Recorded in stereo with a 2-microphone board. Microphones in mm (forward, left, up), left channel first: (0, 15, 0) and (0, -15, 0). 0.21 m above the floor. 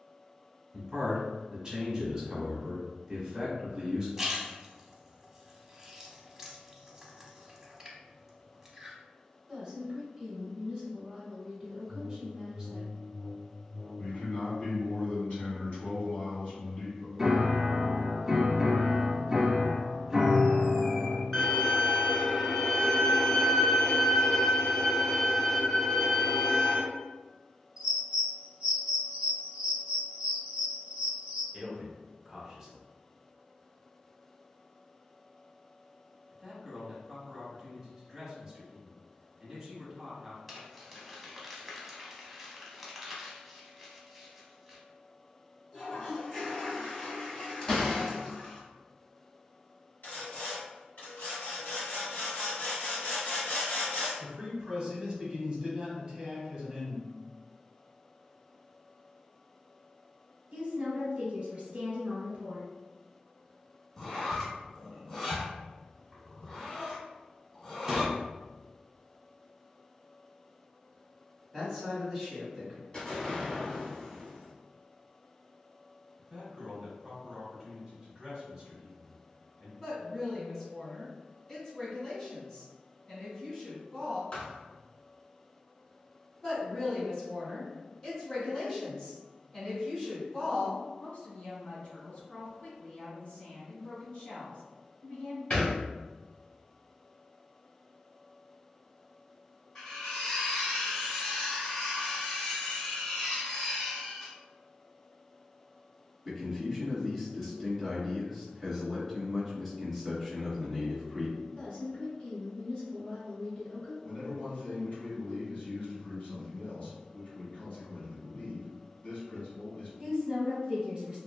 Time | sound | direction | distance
0.7 | a man speaking | 20° right (ahead or behind) | 1.0 m
4.2 | a splash | 10° right (ahead or behind) | 0.5 m
9.5 | a woman speaking | 20° right (ahead or behind) | 1.3 m
11.9 | a whoosh | 15° right (ahead or behind) | 0.8 m
14.0 | a man speaking | 45° left (ahead or behind) | 1.6 m
17.2 | a piano | 10° right (ahead or behind) | 0.9 m
21.3 | a violin | 15° left (ahead or behind) | 0.9 m
27.8 | a bird | 20° right (ahead or behind) | 0.5 m
31.5 | a man speaking | 15° right (ahead or behind) | 1.0 m
36.3 | a man speaking | 10° right (ahead or behind) | 1.4 m
40.5 | crumpling | centre (ahead or behind) | 0.7 m
45.7 | a toilet flushing | 30° left (ahead or behind) | 1.4 m
47.6 | a door slam | 25° left (ahead or behind) | 0.8 m
50.0 | sawing | 65° left (ahead or behind) | 1.9 m
54.2 | a man speaking | 25° right (ahead or behind) | 1.0 m
60.5 | a woman speaking | 35° right (ahead or behind) | 1.2 m
64.0 | a zipper | 20° left (ahead or behind) | 1.4 m
67.9 | a gunshot | 15° right (ahead or behind) | 1.1 m
71.5 | a man speaking | 10° left (ahead or behind) | 1.3 m
72.9 | an explosion | 30° left (ahead or behind) | 1.1 m
76.2 | a man speaking | 20° right (ahead or behind) | 1.4 m
79.8 | a woman speaking | 15° left (ahead or behind) | 1.7 m
84.3 | a thud | 35° left (ahead or behind) | 0.8 m
86.4 | a woman speaking | 20° left (ahead or behind) | 1.3 m
91.0 | a woman speaking | 40° left (ahead or behind) | 1.4 m
95.5 | a thud | 35° left (ahead or behind) | 1.7 m
99.8 | cutlery clinking | 25° left (ahead or behind) | 1.2 m
106.2 | a man speaking | 10° left (ahead or behind) | 1.8 m
111.5 | a woman speaking | 30° left (ahead or behind) | 1.3 m
114.0 | a man speaking | 45° left (ahead or behind) | 1.5 m
120.0 | a woman speaking | 30° right (ahead or behind) | 1.4 m